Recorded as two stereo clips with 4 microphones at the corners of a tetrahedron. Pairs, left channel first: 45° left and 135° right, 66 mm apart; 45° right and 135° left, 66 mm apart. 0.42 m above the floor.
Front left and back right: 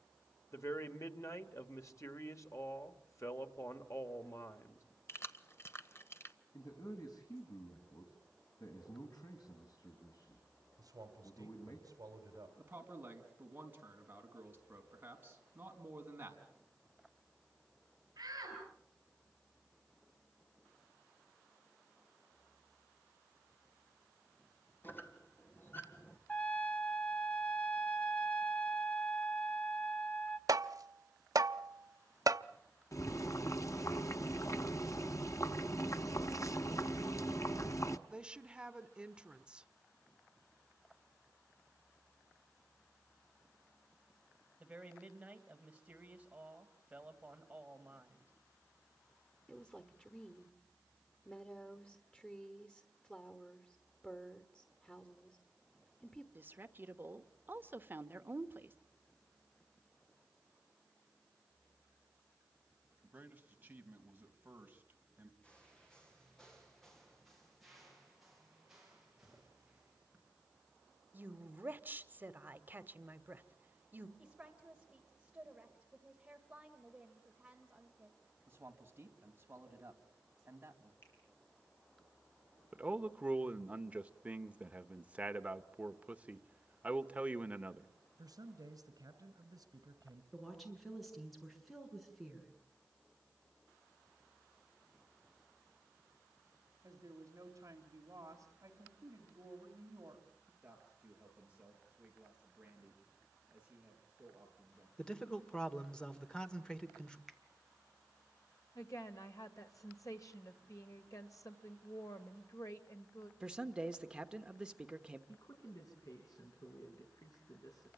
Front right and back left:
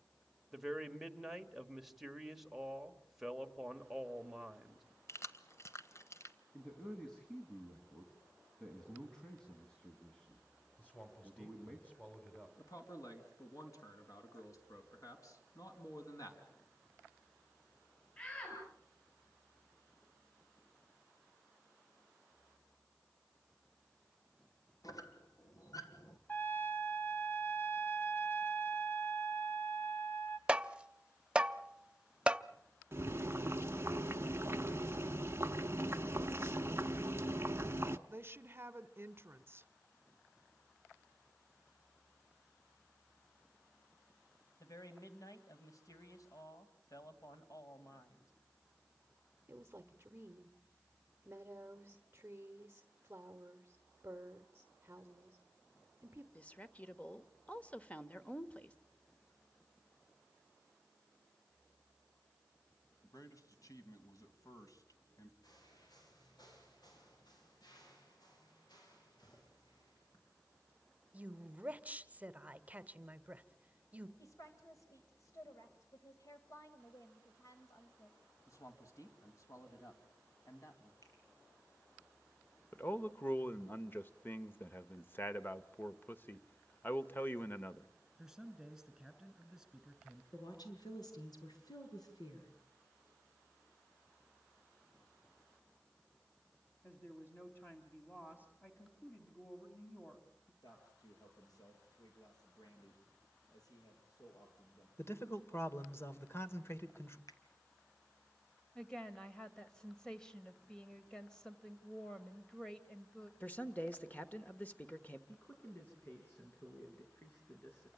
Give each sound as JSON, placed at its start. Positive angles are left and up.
{"t": 0.5, "sound": "a man speaking", "azimuth_deg": 50, "distance_m": 1.8}
{"t": 5.1, "sound": "keys jangling", "azimuth_deg": -5, "distance_m": 1.2}
{"t": 6.5, "sound": "a man speaking", "azimuth_deg": 35, "distance_m": 3.0}
{"t": 10.8, "sound": "a man speaking", "azimuth_deg": -110, "distance_m": 2.5}
{"t": 12.6, "sound": "a man speaking", "azimuth_deg": -75, "distance_m": 5.0}
{"t": 18.2, "sound": "a shout", "azimuth_deg": -110, "distance_m": 9.0}
{"t": 24.8, "sound": "a squeak", "azimuth_deg": -15, "distance_m": 2.0}
{"t": 26.3, "sound": "a trumpet", "azimuth_deg": -10, "distance_m": 1.2}
{"t": 30.5, "sound": "tapping", "azimuth_deg": -150, "distance_m": 0.6}
{"t": 32.9, "sound": "boiling", "azimuth_deg": 85, "distance_m": 0.9}
{"t": 38.1, "sound": "a woman speaking", "azimuth_deg": 155, "distance_m": 1.2}
{"t": 44.6, "sound": "a man speaking", "azimuth_deg": -65, "distance_m": 3.0}
{"t": 49.5, "sound": "a woman speaking", "azimuth_deg": 110, "distance_m": 1.1}
{"t": 56.4, "sound": "a woman speaking", "azimuth_deg": -100, "distance_m": 1.1}
{"t": 63.0, "sound": "a man speaking", "azimuth_deg": -70, "distance_m": 2.5}
{"t": 65.4, "sound": "footsteps", "azimuth_deg": -30, "distance_m": 9.0}
{"t": 71.1, "sound": "a woman speaking", "azimuth_deg": -175, "distance_m": 1.2}
{"t": 74.2, "sound": "a woman speaking", "azimuth_deg": -65, "distance_m": 2.5}
{"t": 78.5, "sound": "a man speaking", "azimuth_deg": -80, "distance_m": 3.0}
{"t": 81.0, "sound": "a finger snap", "azimuth_deg": -10, "distance_m": 9.5}
{"t": 82.7, "sound": "a man speaking", "azimuth_deg": -75, "distance_m": 1.0}
{"t": 88.2, "sound": "a man speaking", "azimuth_deg": -135, "distance_m": 2.5}
{"t": 90.3, "sound": "a woman speaking", "azimuth_deg": -45, "distance_m": 6.0}
{"t": 96.8, "sound": "a woman speaking", "azimuth_deg": -100, "distance_m": 2.5}
{"t": 100.6, "sound": "a man speaking", "azimuth_deg": -65, "distance_m": 9.0}
{"t": 105.0, "sound": "a man speaking", "azimuth_deg": -25, "distance_m": 1.7}
{"t": 107.3, "sound": "a finger snap", "azimuth_deg": -40, "distance_m": 1.8}
{"t": 108.8, "sound": "a woman speaking", "azimuth_deg": 30, "distance_m": 2.0}
{"t": 113.4, "sound": "a man speaking", "azimuth_deg": -70, "distance_m": 1.2}
{"t": 115.3, "sound": "a man speaking", "azimuth_deg": 15, "distance_m": 4.5}